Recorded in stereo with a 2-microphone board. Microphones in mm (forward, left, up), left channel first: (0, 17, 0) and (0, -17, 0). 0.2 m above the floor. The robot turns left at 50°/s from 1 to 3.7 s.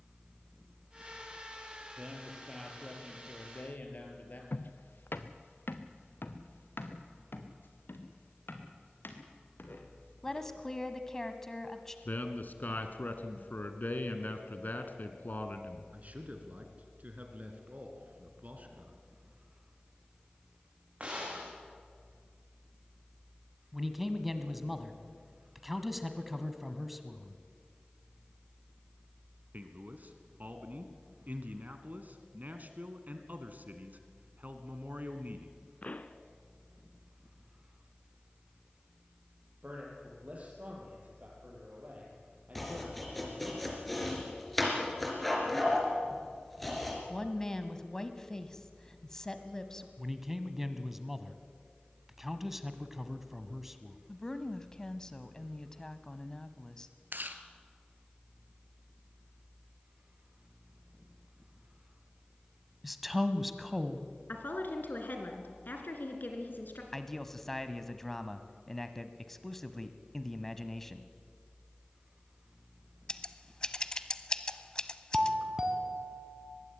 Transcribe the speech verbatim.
Then it starts working for a day, and after that let us clear the character of ch- Then the sky threatened for a day, and after that they plotted and I should have liked to have left off Laploshka. When he came again to his mother, the Countess had recovered from her swoon. Saint Louis, Albany, Indianapolis, Nashville, and other cities held memorial meetings. Bernard pulled less strongly as it got further away. One man with white face and set lips. When he came again to his mother, the Countess had recovered from her swoon. The burning of Canso and the attack on Annapolis. His tone was cold. I followed him to a headland after he had given his instructions. Ideal society is a drama enacted exclusively in the imagination.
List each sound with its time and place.
2.0 s a man speaking: 150° right, 4 m; by 4.4 s 120° left, 4 m
4.5 s footsteps: 70° left (ahead or behind), 1.0 m; by 10.6 s 75° left (ahead or behind), 4 m
10.2 s a woman speaking: 10° left (ahead or behind), 1.2 m
12.1 s a man speaking: 60° left (ahead or behind), 1.8 m
15.9 s a man speaking: 45° right (ahead or behind), 2.5 m
21.0 s a gunshot: 40° right (ahead or behind), 7 m
23.7 s a man speaking: 5° right (ahead or behind), 1.4 m
29.5 s a man speaking: 50° right (ahead or behind), 1.7 m
35.8 s a pop: 45° left (ahead or behind), 0.8 m
39.6 s a man speaking: 40° right (ahead or behind), 6 m
42.5 s chopping: 5° left (ahead or behind), 3.5 m
47.1 s a woman speaking: 15° left (ahead or behind), 1.2 m
50.0 s a man speaking: 5° right (ahead or behind), 1.1 m
54.1 s a woman speaking: 20° left (ahead or behind), 1.0 m
57.1 s chewing: 65° right (ahead or behind), 1.2 m
62.8 s a woman speaking: 5° right (ahead or behind), 1.1 m
64.3 s a woman speaking: 60° left (ahead or behind), 3 m
66.9 s a man speaking: 10° left (ahead or behind), 1.0 m
73.1 s scissors: 25° left (ahead or behind), 0.7 m
75.1 s a doorbell: 20° right (ahead or behind), 2 m